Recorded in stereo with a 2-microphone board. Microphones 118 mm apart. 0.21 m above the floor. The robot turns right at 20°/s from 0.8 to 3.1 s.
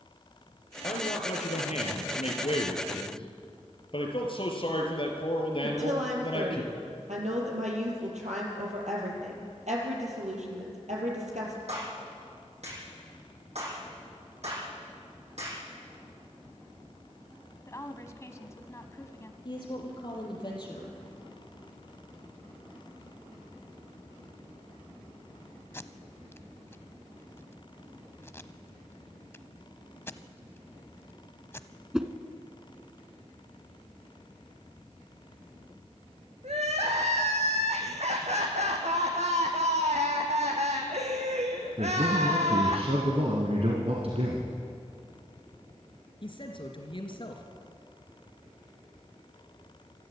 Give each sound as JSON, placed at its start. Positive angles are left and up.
{"t": 0.8, "sound": "a man speaking", "azimuth_deg": 85, "distance_m": 3.5}
{"t": 5.6, "sound": "a woman speaking", "side_deg": -80, "distance_m": 5.5}
{"t": 11.7, "sound": "a clap", "side_deg": -65, "distance_m": 9.0}
{"t": 17.7, "sound": "a woman speaking", "side_deg": 25, "distance_m": 1.2}
{"t": 19.4, "sound": "a woman speaking", "side_deg": 40, "distance_m": 5.0}
{"t": 25.7, "sound": "tape being pulled", "side_deg": 20, "distance_m": 0.6}
{"t": 31.9, "sound": "a whoosh", "side_deg": -5, "distance_m": 1.2}
{"t": 36.4, "sound": "crying", "side_deg": -70, "distance_m": 3.0}
{"t": 41.8, "sound": "a man speaking", "side_deg": -60, "distance_m": 2.5}
{"t": 46.2, "sound": "a man speaking", "side_deg": 45, "distance_m": 2.5}